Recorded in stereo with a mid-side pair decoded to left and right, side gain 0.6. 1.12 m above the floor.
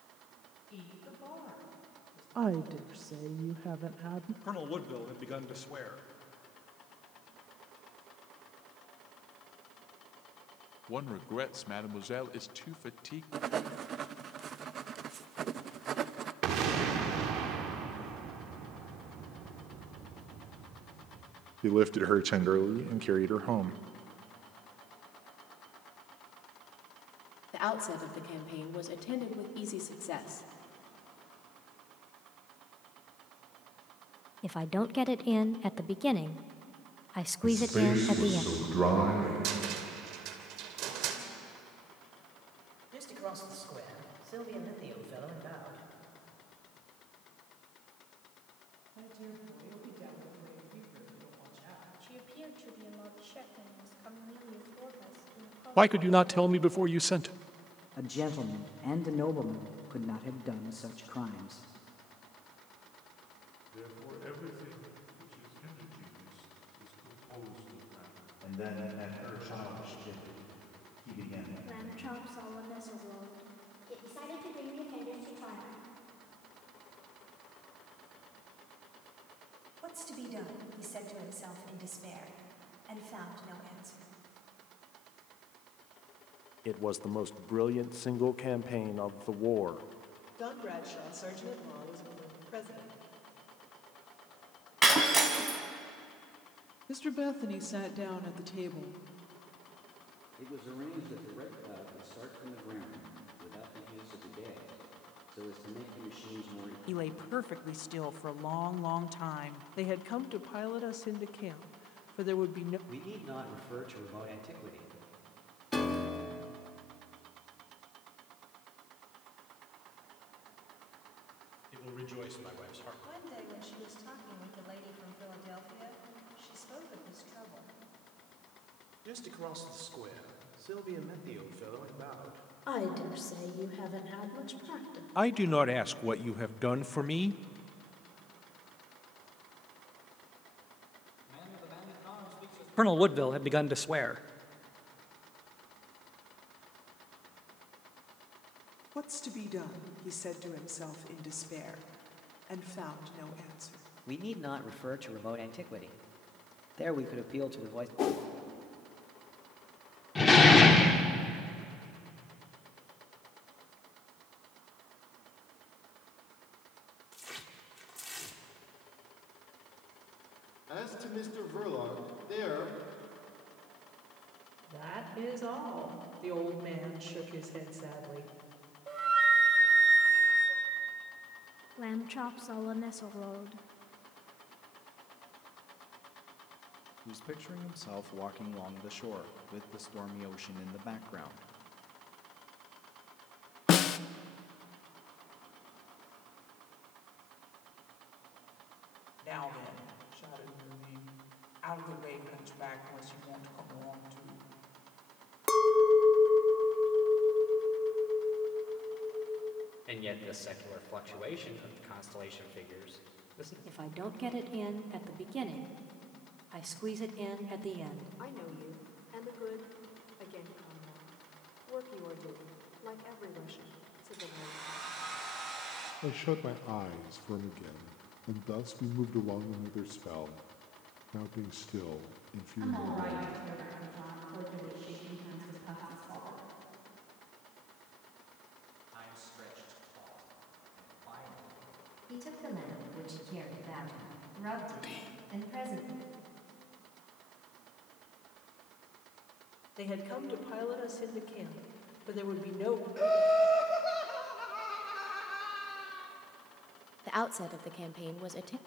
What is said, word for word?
Eat the bar. I dare say you haven't had... Colonel Woodville had begun to swear. One regrets Mademoiselle is too fatigued. He lifted her tenderly and carried her home. The outset of the campaign was attended with easy success. If I don't get it in at the beginning, I squeeze it in at the end. So dry. Just across the square, Sylvia met the old fellow and bowed. My dear boy, you'll be down with the fever if you don't watch out. She appeared to be about to check and was coming nearly toward us. Why could you not tell me before you sent him? A gentleman and a nobleman could not have done such crimes. Therefore, everything which is ingenious is composed of matter. And then, at her childish bid, he began. Lamb-chop saw Messerville. It decided to bring the offenders to trial. What's to be done? He said to himself in despair, and found no answer. It was the most brilliant single campaign of the war. Don Bradshaw, Sergeant-at-Law, was president. Mister Bethany sat down at the table. It was arranged that the Red Cloud would start from the ground without the use of the gas, so as to make the machines more efficient. He lay perfectly still for a long, long time. They had come to pilot us into camp, for there would be no... We need not refer to remote antiquity. Will rejoice my wife's heart. One day when she was talking with the lady from Philadelphia, she spoke of his trouble. Just across the square, Sylvia met the old fellow and bowed. I dare say you haven't had much practice. I do not ask what you have done for me. Colonel Woodville had begun to swear. What's to be done? He said to himself in despair, and found no answer. We need not refer to remote antiquity. There we could appeal to the voice. As to Mister Verloc, there... That is all. The old man shook his head sadly. Lamb chops a la Nesselrode. He was picturing himself walking along the shore, with the stormy ocean in the background. Now then, shouted Moonbeam. Out of the way, Hunchback, unless you want to come along too. And yet the secular fluctuation of the constellation figures. Listen. If I don't get it in at the beginning, I squeeze it in at the end. I know you, and the good, again, comrade. Work you are doing, like every Russian, said the Lord. I shut my eyes firm again, and thus we moved along the mother's fell, mounting still in few I'm all right, John, openly shaking hands with Patsy's father. I'm stretched taut, and finally. He took the lamp which he carried about him, rubbed it, and presently. They had come to pilot us into camp, but there would be no... The outset of the campaign was a tip.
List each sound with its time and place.
0.7 s a woman speaking: 25° left, 7 m; by 2.2 s 20° left, 8.5 m
2.4 s a woman speaking: 35° right, 0.8 m
4.4 s a man speaking: 35° left, 1.9 m
10.9 s a man speaking: 55° left, 0.7 m
13.3 s writing: 45° right, 0.7 m
16.4 s an explosion: 65° right, 2.5 m
21.6 s a man speaking: 50° right, 0.7 m
27.5 s a woman speaking: 65° left, 2 m
34.4 s a woman speaking: 10° left, 0.7 m
37.4 s a man speaking: 20° right, 4 m
39.4 s a cupboard door: 65° right, 2.5 m
42.9 s a man speaking: 50° right, 5.5 m
49.0 s a woman speaking: 65° right, 9.5 m
52.0 s a woman speaking: 5° right, 5 m
55.8 s a man speaking: straight ahead, 0.5 m
58.0 s a man speaking: 25° left, 1.2 m
63.7 s a man speaking: 10° left, 7.5 m
68.4 s a man speaking: 40° left, 7 m
71.7 s a woman speaking: 20° left, 3 m
73.9 s a woman speaking: 15° left, 4.5 m
79.8 s a woman speaking: 30° right, 6.5 m
86.7 s a man speaking: 55° left, 0.6 m
90.4 s a woman speaking: 35° left, 4.5 m
94.8 s breaking glass: 15° right, 3.5 m
96.9 s a woman speaking: 20° left, 2 m
100.4 s a man speaking: 5° left, 3.5 m
106.9 s a woman speaking: 70° left, 0.7 m
109.8 s a woman speaking: 70° left, 0.8 m
112.9 s a man speaking: 10° right, 3.5 m
115.7 s a piano: 15° left, 2.5 m
121.7 s a man speaking: 5° left, 5.5 m
123.0 s a woman speaking: straight ahead, 7 m
129.1 s a man speaking: 70° right, 2.5 m
132.7 s a woman speaking: 45° left, 4 m
135.2 s a man speaking: 15° left, 0.8 m
141.3 s a man speaking: 50° left, 9 m
142.8 s a man speaking: 10° left, 0.6 m
148.9 s a woman speaking: 30° left, 2 m
154.1 s a man speaking: 15° left, 1.5 m
158.0 s a whoosh: 50° left, 1.8 m
160.2 s a door slam: 20° left, 2.5 m
167.1 s tearing paper: 5° left, 2 m
170.7 s a man speaking: 55° left, 3 m
174.7 s a woman speaking: 40° right, 5 m
178.9 s a flute: 35° right, 4 m
181.8 s a woman speaking: 45° left, 1.0 m
187.1 s a man speaking: 40° left, 1.3 m
193.7 s a snare drum: 55° left, 0.6 m
199.2 s a woman speaking: 55° left, 3.5 m
205.5 s a clink: 20° left, 0.6 m
209.9 s a man speaking: 35° left, 3.5 m
213.7 s a woman speaking: 30° right, 2.5 m
218.2 s a woman speaking: 50° left, 3 m
224.1 s a hair dryer: 35° right, 5 m
226.0 s a man speaking: 65° left, 0.6 m
232.6 s a woman speaking: 60° right, 6.5 m
238.9 s a man speaking: 55° right, 9.5 m
242.1 s a woman speaking: 15° right, 9 m
244.8 s whispering: 45° left, 1.5 m
249.8 s a woman speaking: 40° left, 4 m
253.0 s laughter: 15° left, 1.7 m
257.1 s a woman speaking: 15° left, 1.0 m